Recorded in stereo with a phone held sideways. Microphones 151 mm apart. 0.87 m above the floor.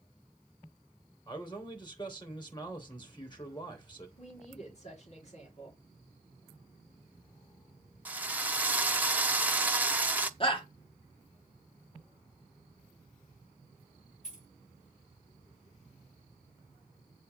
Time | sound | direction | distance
1.3 | a man speaking | 30° left (ahead or behind) | 3 m
4.2 | a woman speaking | 45° left (ahead or behind) | 2.5 m
8.1 | a drill | 10° right (ahead or behind) | 0.9 m
10.4 | a shout | 35° left (ahead or behind) | 2.0 m
14.2 | keys jangling | 50° left (ahead or behind) | 2.5 m